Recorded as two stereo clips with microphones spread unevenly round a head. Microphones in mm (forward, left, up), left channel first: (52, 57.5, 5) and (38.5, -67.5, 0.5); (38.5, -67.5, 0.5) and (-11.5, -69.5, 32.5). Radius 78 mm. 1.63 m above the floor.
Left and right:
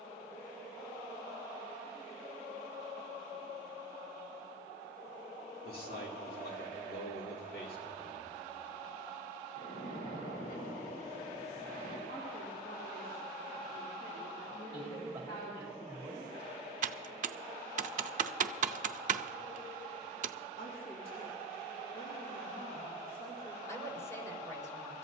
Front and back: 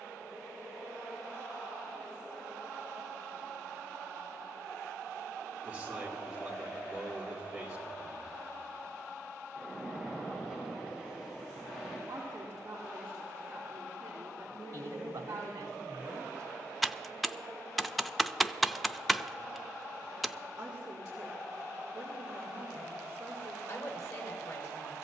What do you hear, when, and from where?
5.7 s a man speaking: 105° left, 2.5 m
9.6 s a splash: 85° left, 4 m
12.1 s a woman speaking: 145° left, 3 m
14.7 s a man speaking: 175° right, 2.5 m
16.8 s typing on a keyboard: 80° right, 0.6 m
20.6 s a woman speaking: 125° left, 2.5 m
23.7 s a woman speaking: 15° left, 5 m